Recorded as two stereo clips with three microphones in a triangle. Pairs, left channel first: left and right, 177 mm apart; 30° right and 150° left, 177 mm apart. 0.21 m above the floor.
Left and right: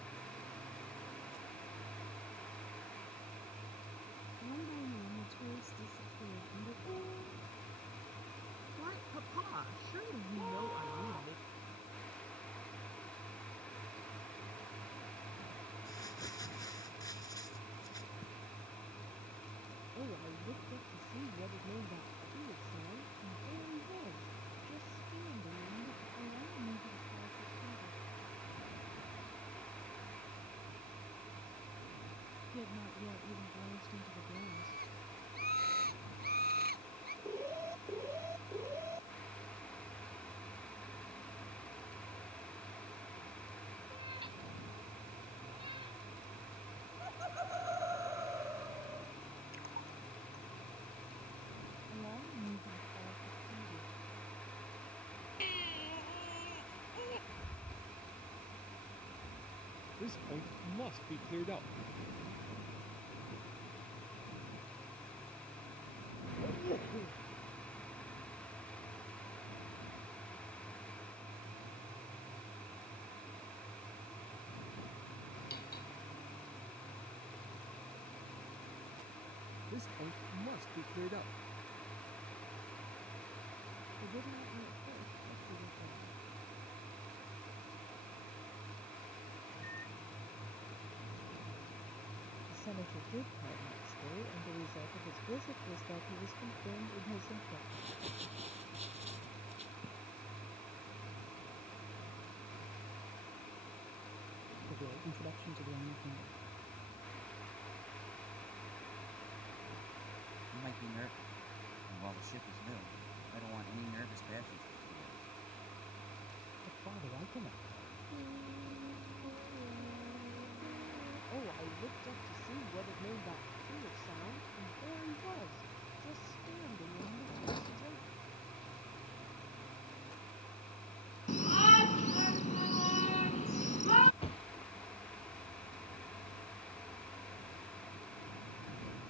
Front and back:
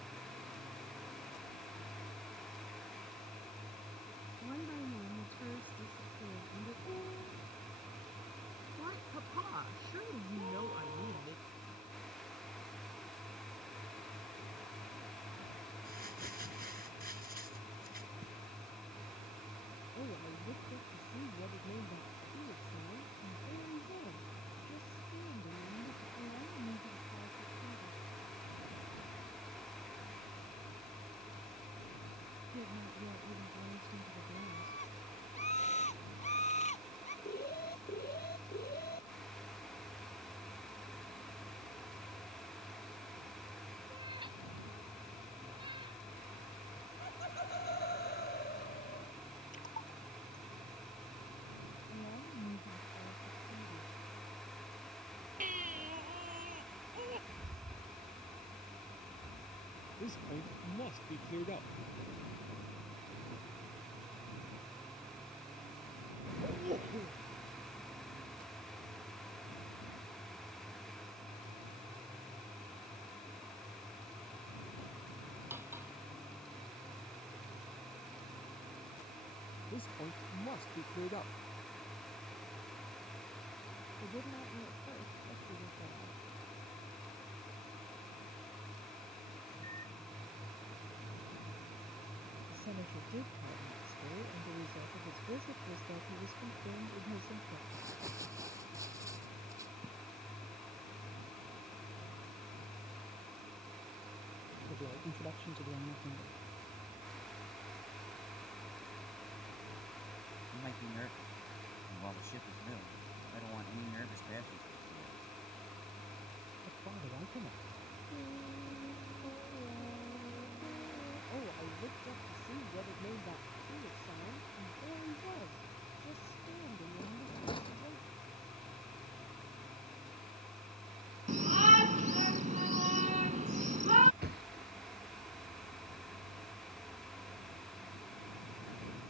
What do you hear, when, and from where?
4.4 s a woman speaking: 45° left
6.8 s a piano: 30° left
8.8 s a woman speaking: 150° right
10.4 s a scream: 175° right
15.8 s crumpling: 155° left
19.9 s a woman speaking: 45° right
26.2 s a woman speaking: 65° right
32.5 s a woman speaking: straight behind
34.4 s a scream: 75° right
37.2 s an alarm: 15° right
43.9 s a cat meowing: 150° right
46.8 s laughter: 20° right
49.5 s a splash: 70° right
51.9 s a woman speaking: 10° right
55.4 s a baby crying: 115° left
57.3 s footsteps: 125° left; by 59.8 s 165° right
60.0 s a man speaking: 5° left
66.4 s a sneeze: 110° left
75.5 s cutlery clinking: 75° left
79.7 s a man speaking: 85° right
84.0 s a woman speaking: 105° right
89.5 s a microwave: 95° right
92.5 s a woman speaking: 165° left
97.7 s crumpling: 140° right
104.7 s a man speaking: 115° right
110.5 s a man speaking: 70° right
116.6 s a man speaking: 155° right
118.1 s singing: 95° right
121.3 s a woman speaking: 20° left
127.0 s a rattle: 30° left
131.3 s a shout: 120° left
134.2 s a thud: 145° left